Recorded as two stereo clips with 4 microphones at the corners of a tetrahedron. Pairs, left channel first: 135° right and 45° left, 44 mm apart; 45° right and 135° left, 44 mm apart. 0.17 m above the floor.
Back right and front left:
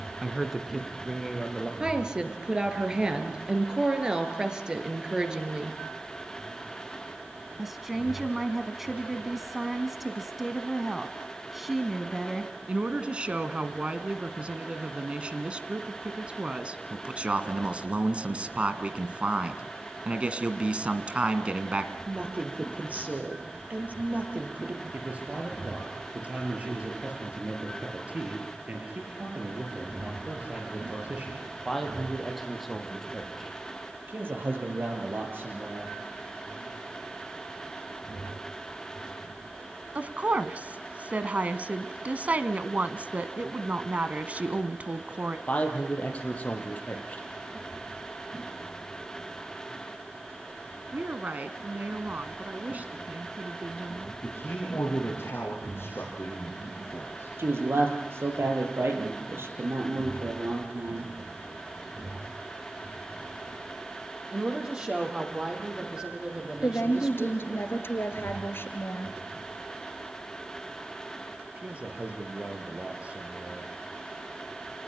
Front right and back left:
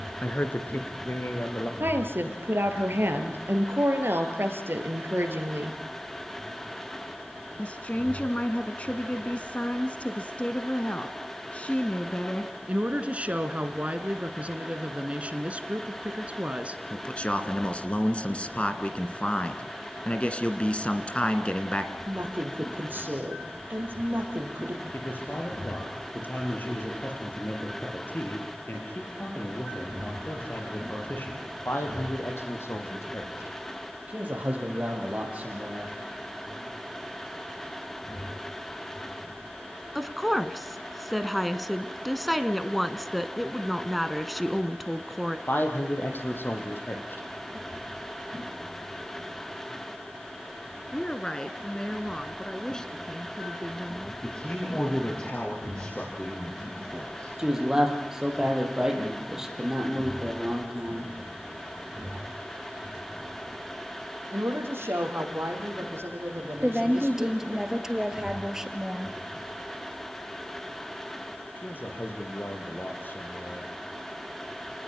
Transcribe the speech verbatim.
I heard the kid ringing on the line. Hyacinth put out her hand, and Coronel pressed it encouragingly. A stranger might have attributed these signs to the state of her health. She knew better. In order to show how widely representative of the nation this group of pickets was, we'll put you off in the most lonesome spot we can find. And I guess you'll be some time getting back. Nothing could console, and nothing could have... It was five o'clock, the time when she was accustomed to make her a cup of tea and keep company with her on her side of the partition. Five hundred excellent soldiers perished. She has a husband around the lot somewhere. Of course, said Hyacinth, deciding at once that it would not matter if she only told Cor. Five hundred excellent soldiers perished. We are right, and they are wrong, but I wish the king could have been younger. The king ordered a tower constructed in the forest. She was left so badly frightened that she could not move for a long time. In order to show how widely representative of the nation... Then he deemed never to have had worship more. She has a husband around the lot somewhere.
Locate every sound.
0.2 s a man speaking: 35° right, 1.4 m; by 1.7 s 50° right, 3 m
1.8 s a woman speaking: 115° left, 3 m
7.6 s a woman speaking: 35° right, 1.2 m
12.7 s a woman speaking: 95° left, 1.7 m
16.9 s a man speaking: straight ahead, 2 m
22.1 s a woman speaking: 95° left, 4.5 m
24.9 s a man speaking: 10° right, 4.5 m
31.6 s a man speaking: 50° right, 5 m
34.1 s a man speaking: 80° left, 6 m
40.0 s a woman speaking: 45° left, 1.3 m
45.5 s a man speaking: 80° right, 4.5 m
50.9 s a woman speaking: 20° left, 1.4 m
54.2 s a man speaking: 110° right, 5.5 m
57.4 s a man speaking: 55° left, 5 m
64.3 s a woman speaking: 110° left, 5.5 m
66.6 s a woman speaking: 150° right, 2.5 m
71.6 s a man speaking: 10° right, 4 m